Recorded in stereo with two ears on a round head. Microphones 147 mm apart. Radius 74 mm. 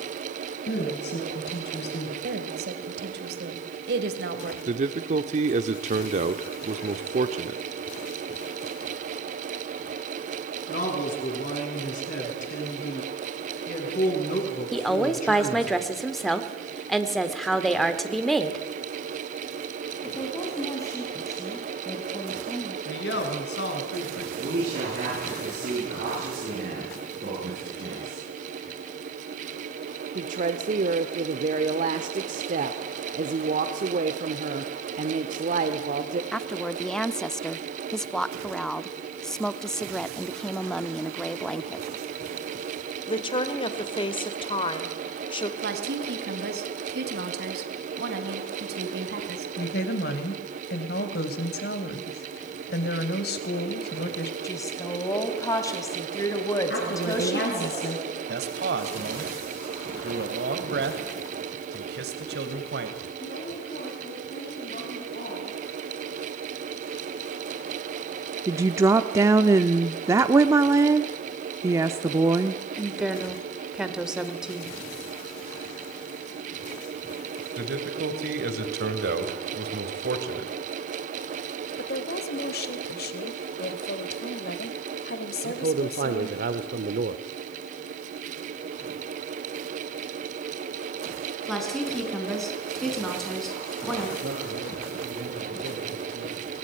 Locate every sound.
0.7 s a woman speaking: 70° left (ahead or behind), 4.5 m
2.2 s a woman speaking: 70° right (ahead or behind), 3 m
4.7 s a man speaking: 45° right (ahead or behind), 1.0 m
10.7 s a man speaking: 50° left (ahead or behind), 6 m
14.7 s a woman speaking: centre (ahead or behind), 1.6 m
20.0 s a woman speaking: 20° left (ahead or behind), 3.5 m
22.9 s a man speaking: 75° left (ahead or behind), 4 m
24.4 s a man speaking: 45° right (ahead or behind), 9 m
30.1 s a woman speaking: 50° right (ahead or behind), 1.2 m
36.3 s a woman speaking: 5° left (ahead or behind), 0.6 m
43.1 s a woman speaking: 30° left (ahead or behind), 1.8 m
45.6 s a woman speaking: 65° right (ahead or behind), 3.5 m
49.6 s a woman speaking: 65° left (ahead or behind), 2.5 m
54.4 s a woman speaking: 20° left (ahead or behind), 3 m
56.7 s a woman speaking: 70° left (ahead or behind), 6 m
58.3 s a man speaking: 65° right (ahead or behind), 2 m
63.2 s a woman speaking: 50° left (ahead or behind), 4.5 m
68.5 s a woman speaking: 20° right (ahead or behind), 0.7 m
72.8 s a woman speaking: 5° right (ahead or behind), 1.8 m
77.6 s a man speaking: 70° right (ahead or behind), 3 m
81.8 s a woman speaking: 65° left (ahead or behind), 1.9 m
85.4 s a man speaking: 60° right (ahead or behind), 1.2 m
91.5 s a woman speaking: 5° left (ahead or behind), 5 m
94.2 s a man speaking: 60° right (ahead or behind), 8 m